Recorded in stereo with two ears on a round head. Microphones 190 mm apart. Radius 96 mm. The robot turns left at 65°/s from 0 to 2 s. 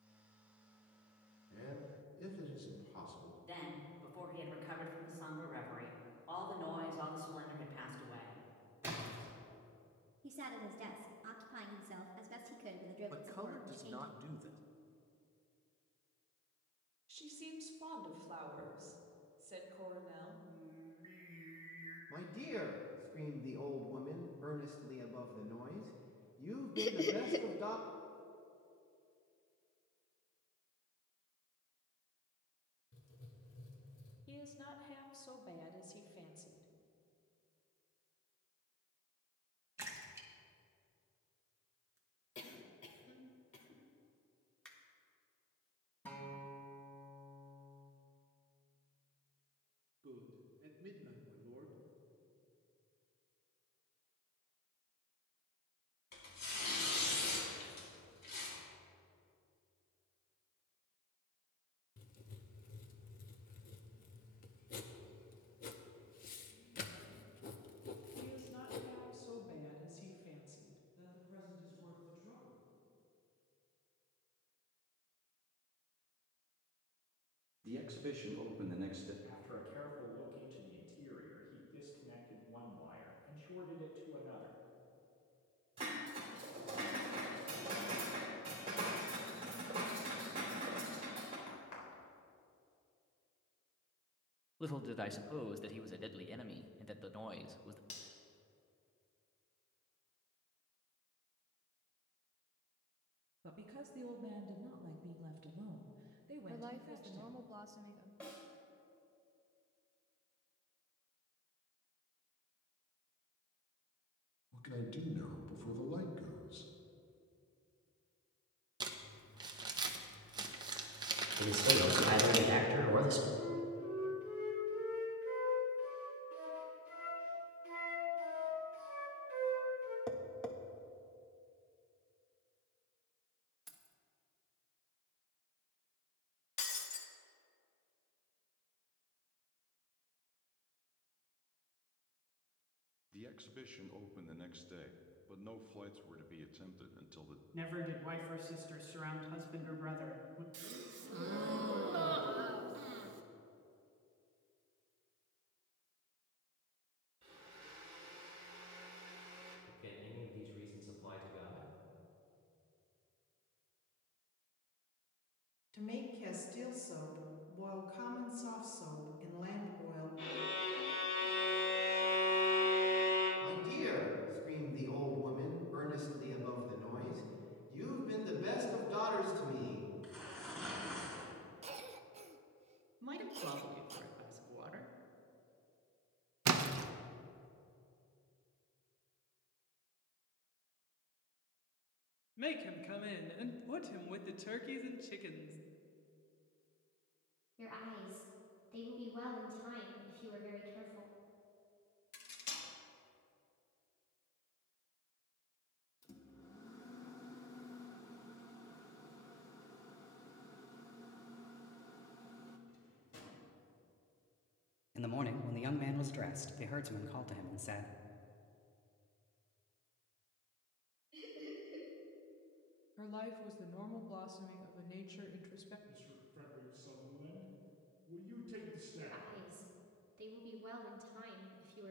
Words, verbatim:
And if it is impossible... Then, before he had recovered from the somber reverie, all the noise, all the splendor had passed away. He sat at his desk, occupying himself as best he could with a drip of support. But color does not do that. She seems fond of flowers, said Coronel. My dear, screamed the old woman, earnestly above the noise, you've been the best of doc... He is not half so bad as he fancied. Good. At midnight, my lord. The exhibition opened the next day. After a careful look into the interior, he disconnected one wire and shorted it to another. Little did I suppose that he was a deadly enemy, and that the noise was the... But because the old man did not like being left alone, they went to life is the normal blossoming of... What can I do now before the light goes? These photos, either the actor or the star. The exhibition opened the next day, but no flights were to be attempted until the... Never did wife or sister surround husband or brother. Can any of these reasons apply to God? To make Castile soap, boil common soft soap in lamp oil... Dear, screamed the old woman, earnestly above the noise, you've been the best of daughters to me. Might have troubled you for a glass of water. Make him come in and put him with the turkeys and chickens. Your eyes, they will be well in time if you are very careful. In the morning, when the young man was dressed, the herdsman called to him and said, Her life was the normal blossoming of a nature introspective. Mister Frederick Sutherland, will you take the stand? Eyes, they will be well in time if you are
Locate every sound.
1.5 s a man speaking: 105° left, 2.5 m; by 3.4 s 75° left, 2.5 m
3.5 s a woman speaking: 15° left (ahead or behind), 3.5 m
8.8 s a splash: 10° right (ahead or behind), 2 m
10.2 s a woman speaking: 35° right (ahead or behind), 0.8 m
13.1 s a man speaking: 15° right (ahead or behind), 0.7 m
17.1 s a woman speaking: 30° right (ahead or behind), 1.5 m
20.5 s singing: 25° right (ahead or behind), 1.6 m
22.1 s a man speaking: 10° left (ahead or behind), 0.8 m
26.8 s laughter: 15° left (ahead or behind), 0.6 m
32.9 s writing: 70° left (ahead or behind), 1.6 m
34.3 s a woman speaking: 20° left (ahead or behind), 1.0 m
39.8 s a splash: 15° right (ahead or behind), 1.0 m
42.4 s a cough: 30° left (ahead or behind), 1.4 m
44.6 s a finger snap: 5° left (ahead or behind), 1.4 m
46.0 s a guitar: 10° left (ahead or behind), 2 m
50.0 s a man speaking: 45° right (ahead or behind), 0.9 m
56.1 s tearing paper: 45° left (ahead or behind), 3.5 m
62.0 s writing: 40° left (ahead or behind), 0.8 m
68.2 s a woman speaking: 85° left, 1.3 m
71.0 s a woman speaking: 55° left (ahead or behind), 3 m
77.6 s a man speaking: 35° right (ahead or behind), 1.2 m
79.2 s a man speaking: 70° left (ahead or behind), 1.8 m
85.8 s dishes clattering: 25° right (ahead or behind), 3 m
91.5 s a crack: 85° left, 4 m
94.6 s a man speaking: centre (ahead or behind), 0.6 m
97.9 s cutlery clinking: 30° left (ahead or behind), 1.3 m
103.4 s a woman speaking: 45° right (ahead or behind), 0.7 m
106.5 s a woman speaking: 15° right (ahead or behind), 0.6 m
108.2 s a snare drum: 5° left (ahead or behind), 3.5 m
114.5 s a man speaking: 80° left, 1.5 m
118.8 s crumpling: 20° right (ahead or behind), 0.6 m
121.4 s a man speaking: 70° right (ahead or behind), 1.3 m
123.3 s a flute: 10° right (ahead or behind), 4 m
130.1 s tapping: 5° left (ahead or behind), 0.7 m
133.7 s keys jangling: centre (ahead or behind), 1.2 m
136.6 s breaking glass: 30° left (ahead or behind), 0.9 m
143.1 s a man speaking: 5° right (ahead or behind), 0.7 m
147.5 s a man speaking: 10° right (ahead or behind), 2.5 m
150.5 s a gasp: 55° right (ahead or behind), 0.7 m
157.2 s a blender: 30° right (ahead or behind), 2.5 m
159.7 s a man speaking: 65° left (ahead or behind), 1.6 m
165.7 s a woman speaking: 40° left (ahead or behind), 2.5 m
170.2 s a violin: 50° left (ahead or behind), 2.5 m
173.4 s a man speaking: 70° left (ahead or behind), 4 m
180.0 s tearing paper: centre (ahead or behind), 3.5 m
181.6 s a cough: 30° right (ahead or behind), 0.6 m
183.0 s a man speaking: 55° right (ahead or behind), 1.0 m
186.4 s a splash: 80° right, 0.6 m
192.4 s a woman speaking: 40° left (ahead or behind), 0.7 m
197.6 s a woman speaking: 10° left (ahead or behind), 2.0 m
202.1 s cutlery clinking: 55° left (ahead or behind), 1.4 m
206.0 s a microwave: 15° left (ahead or behind), 0.7 m
212.7 s a drawer: 70° left (ahead or behind), 2.5 m
214.9 s a man speaking: 30° left (ahead or behind), 0.6 m
221.1 s laughter: 20° right (ahead or behind), 4 m
223.0 s a woman speaking: 15° left (ahead or behind), 0.8 m
225.9 s a man speaking: 40° right (ahead or behind), 1.8 m
229.0 s a woman speaking: 45° right (ahead or behind), 1.0 m